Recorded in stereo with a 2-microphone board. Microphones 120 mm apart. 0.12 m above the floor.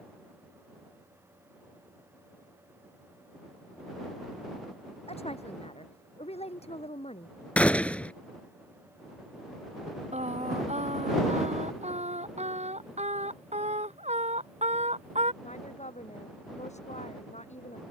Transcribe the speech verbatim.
A trifling matter, relating to a little money. Uh, uh, uh, uh, uh, uh, uh, uh, uh. Not your governor, no squire, not even a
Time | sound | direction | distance
5.1 | a woman speaking | 60° left (ahead or behind) | ?
7.6 | a gunshot | 10° left (ahead or behind) | ?
10.1 | singing | 70° right (ahead or behind) | ?
15.4 | a woman speaking | 75° left (ahead or behind) | ?